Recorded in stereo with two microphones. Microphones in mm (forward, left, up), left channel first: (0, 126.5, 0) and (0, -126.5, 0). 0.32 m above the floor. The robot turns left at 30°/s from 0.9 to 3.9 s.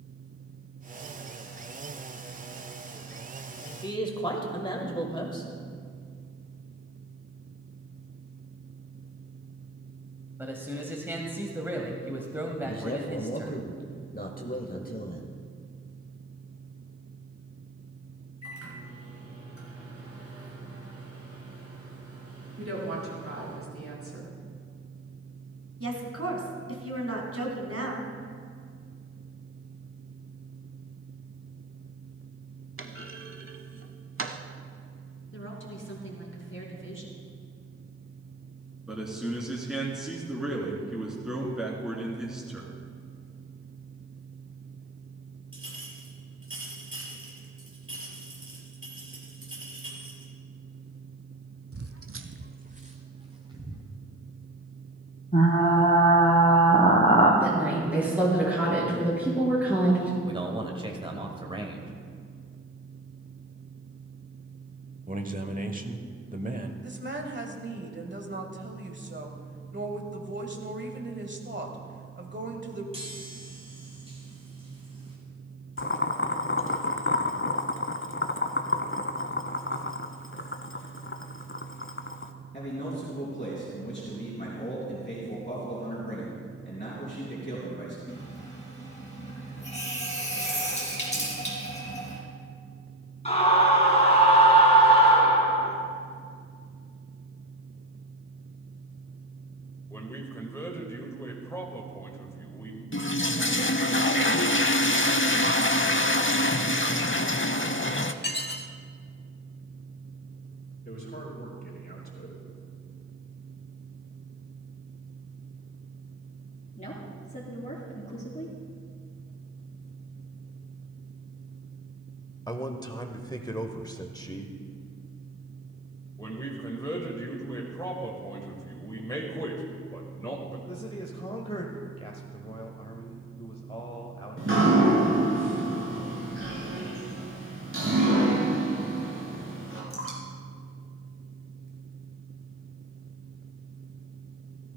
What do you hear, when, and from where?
3.8 s a man speaking: 15° left (ahead or behind), 1.4 m; by 5.6 s 20° left (ahead or behind), 1.4 m
10.4 s a man speaking: 10° right (ahead or behind), 1.3 m
12.6 s a man speaking: 35° left (ahead or behind), 1.0 m
18.4 s a microwave: 70° right (ahead or behind), 4 m
22.6 s a woman speaking: 60° right (ahead or behind), 4.5 m
25.8 s a woman speaking: 65° right (ahead or behind), 2.5 m
32.8 s a clunk: 55° right (ahead or behind), 0.8 m
35.3 s a woman speaking: 50° left (ahead or behind), 3 m
38.9 s a man speaking: centre (ahead or behind), 3 m
45.5 s a clink: 55° right (ahead or behind), 3.5 m
51.7 s footsteps: 65° right (ahead or behind), 0.8 m; by 53.9 s 15° right (ahead or behind), 2.5 m
55.3 s frying: 30° left (ahead or behind), 2 m
57.4 s a woman speaking: 5° right (ahead or behind), 5 m
60.2 s a man speaking: 20° right (ahead or behind), 1.3 m
65.1 s a man speaking: 35° right (ahead or behind), 0.9 m
66.8 s a woman speaking: 45° right (ahead or behind), 1.4 m
72.9 s a chime: 20° right (ahead or behind), 3.5 m
75.8 s boiling: 55° left (ahead or behind), 0.7 m
82.5 s a man speaking: 25° left (ahead or behind), 3.5 m
88.1 s a running tap: 25° left (ahead or behind), 3.5 m
93.2 s a scream: 25° left (ahead or behind), 3 m
99.9 s a man speaking: 10° left (ahead or behind), 1.6 m
102.9 s a toilet flushing: 50° left (ahead or behind), 0.5 m
108.2 s dishes clattering: 40° left (ahead or behind), 0.9 m
110.8 s a man speaking: 40° left (ahead or behind), 4 m
116.8 s a woman speaking: 35° left (ahead or behind), 3.5 m
122.5 s a man speaking: 15° left (ahead or behind), 0.9 m
126.2 s a man speaking: 15° left (ahead or behind), 1.4 m
130.7 s a man speaking: 20° left (ahead or behind), 1.0 m
134.4 s dripping: 50° right (ahead or behind), 5 m
139.9 s dripping: 55° right (ahead or behind), 2.5 m